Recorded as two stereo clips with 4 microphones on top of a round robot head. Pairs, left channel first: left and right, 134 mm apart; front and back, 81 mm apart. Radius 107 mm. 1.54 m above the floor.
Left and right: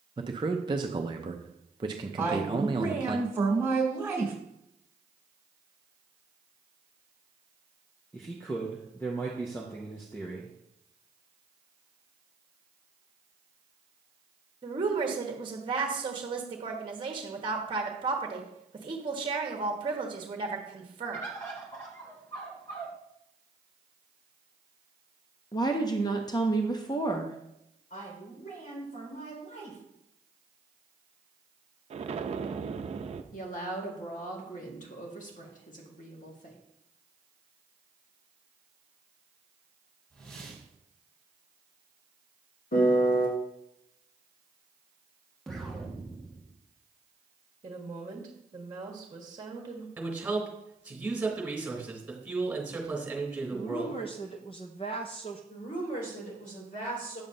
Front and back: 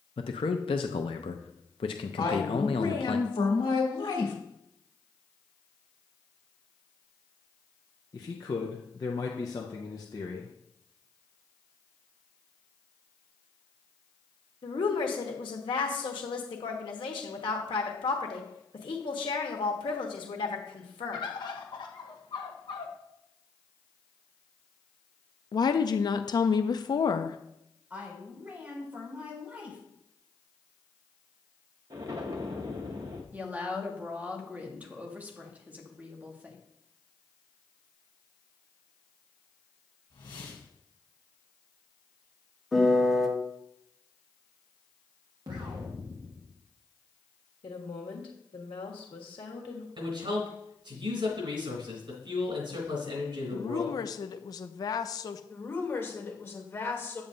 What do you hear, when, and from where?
0.2 s a man speaking: 25° right, 0.5 m
2.2 s a woman speaking: 20° right, 1.7 m
8.1 s a man speaking: 15° left, 0.5 m
14.6 s a woman speaking: 30° right, 1.1 m
21.1 s a bird: 15° left, 1.0 m
25.5 s a woman speaking: 30° left, 0.5 m
27.9 s a woman speaking: 110° left, 3.5 m
31.9 s an explosion: 130° right, 0.6 m
33.3 s a woman speaking: 110° left, 1.7 m
40.1 s a whoosh: 5° left, 2.0 m
42.7 s a piano: 90° left, 1.4 m
45.5 s an explosion: 175° left, 1.1 m
47.6 s a woman speaking: 25° right, 1.3 m
50.0 s a man speaking: 170° right, 3 m
53.5 s a woman speaking: 35° left, 0.6 m
55.5 s a woman speaking: 60° left, 3 m